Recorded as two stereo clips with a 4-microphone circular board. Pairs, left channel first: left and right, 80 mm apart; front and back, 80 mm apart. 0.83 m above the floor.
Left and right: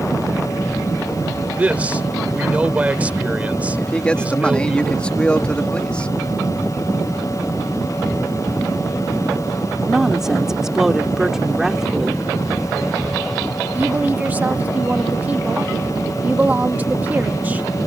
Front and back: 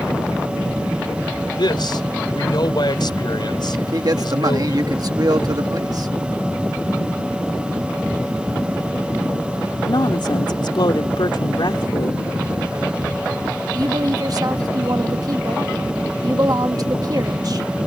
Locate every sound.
1.6 s a man speaking: 15° right
3.8 s a man speaking: 165° left
9.8 s a woman speaking: 5° right
13.8 s a woman speaking: 155° right